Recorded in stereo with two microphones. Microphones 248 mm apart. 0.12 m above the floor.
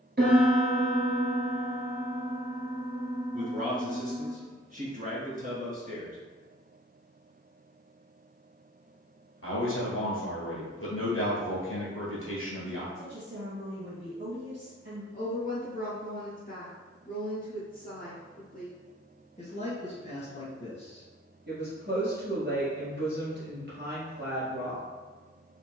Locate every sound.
0.2 s a piano: 40° right (ahead or behind), 1.5 m
3.3 s a man speaking: 30° right (ahead or behind), 1.3 m
9.4 s a man speaking: 55° left (ahead or behind), 1.8 m
12.9 s a woman speaking: 50° right (ahead or behind), 1.7 m
15.1 s a woman speaking: 30° left (ahead or behind), 1.3 m
19.4 s a man speaking: 25° left (ahead or behind), 1.7 m
21.5 s a woman speaking: 45° right (ahead or behind), 1.7 m